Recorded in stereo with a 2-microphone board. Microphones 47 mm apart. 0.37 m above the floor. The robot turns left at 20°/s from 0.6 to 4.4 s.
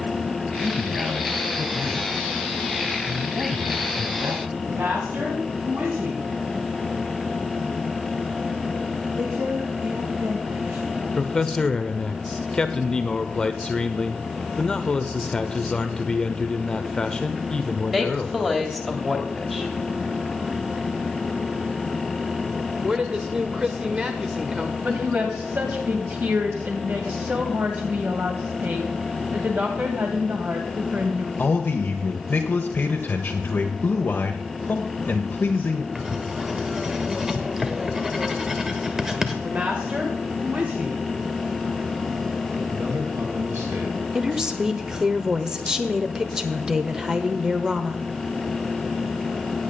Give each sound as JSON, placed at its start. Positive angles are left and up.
{"t": 0.6, "sound": "a man speaking", "azimuth_deg": -25, "distance_m": 2.5}
{"t": 4.7, "sound": "a woman speaking", "side_deg": -60, "distance_m": 3.5}
{"t": 9.2, "sound": "a woman speaking", "side_deg": -65, "distance_m": 5.0}
{"t": 11.2, "sound": "a man speaking", "side_deg": 15, "distance_m": 0.8}
{"t": 17.9, "sound": "a woman speaking", "side_deg": -5, "distance_m": 1.7}
{"t": 22.8, "sound": "a man speaking", "side_deg": -20, "distance_m": 1.0}
{"t": 24.8, "sound": "a woman speaking", "side_deg": -40, "distance_m": 2.5}
{"t": 31.4, "sound": "a man speaking", "side_deg": 40, "distance_m": 1.1}
{"t": 36.0, "sound": "writing", "side_deg": -10, "distance_m": 1.1}
{"t": 39.4, "sound": "a woman speaking", "side_deg": -30, "distance_m": 1.5}
{"t": 42.7, "sound": "a man speaking", "side_deg": -60, "distance_m": 4.0}
{"t": 44.1, "sound": "a woman speaking", "side_deg": -15, "distance_m": 0.9}